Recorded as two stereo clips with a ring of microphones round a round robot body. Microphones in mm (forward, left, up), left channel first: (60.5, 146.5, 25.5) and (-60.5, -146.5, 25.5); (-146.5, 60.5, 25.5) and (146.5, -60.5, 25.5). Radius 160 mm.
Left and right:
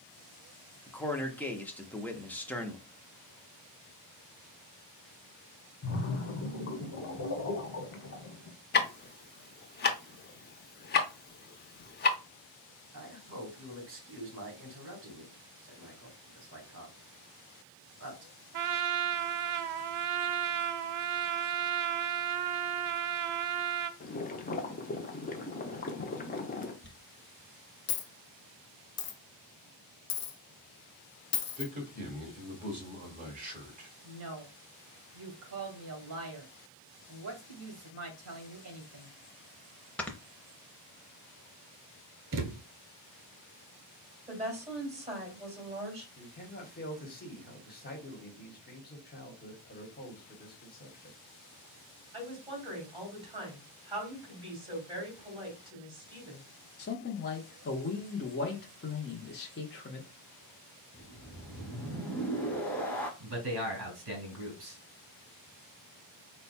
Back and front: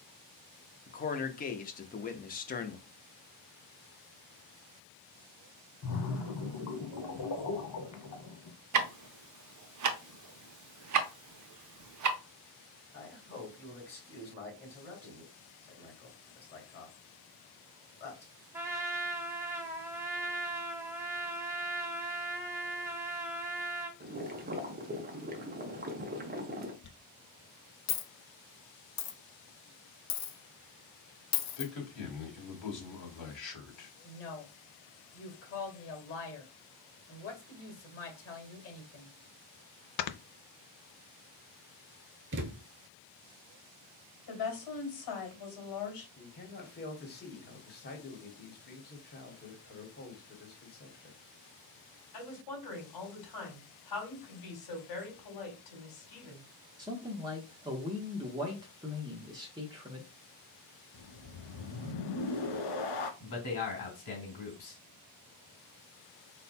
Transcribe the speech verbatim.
The coroner gazed at the witness sternly. I hope you will excuse my interrupting you, said Michael, with a slight cough. But pick a pin in the bosom of thy shirt. No. You've called me a liar. And what's the use of my telling you anything? The vessel inside was a large... You cannot fail to see how decidedly these dreams of childhood are opposed to this conception. I was wondering all the time how you could be so very polite to Miss Stevens. Something like a winged white flame escaped from it. But they are outstanding groups.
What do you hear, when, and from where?
0.9 s a man speaking: 145° left, 0.7 m
5.8 s a splash: 120° left, 1.1 m
8.7 s ticking: 10° left, 0.7 m
12.9 s a man speaking: 150° right, 1.9 m
18.5 s a trumpet: 105° right, 0.6 m
24.0 s boiling: 20° left, 0.6 m
26.8 s a dropped coin: 120° left, 0.7 m
31.6 s a man speaking: 175° right, 2 m
34.0 s a woman speaking: 155° right, 1.7 m
40.0 s snoring: 155° left, 0.5 m
42.3 s a thud: 70° right, 0.7 m
44.3 s a woman speaking: 175° left, 2.5 m
46.2 s a man speaking: 115° left, 1.5 m
52.1 s a woman speaking: 175° left, 2.5 m
56.8 s a man speaking: 45° left, 0.8 m
60.9 s a whoosh: 150° left, 1.1 m
63.2 s a man speaking: 155° right, 2.5 m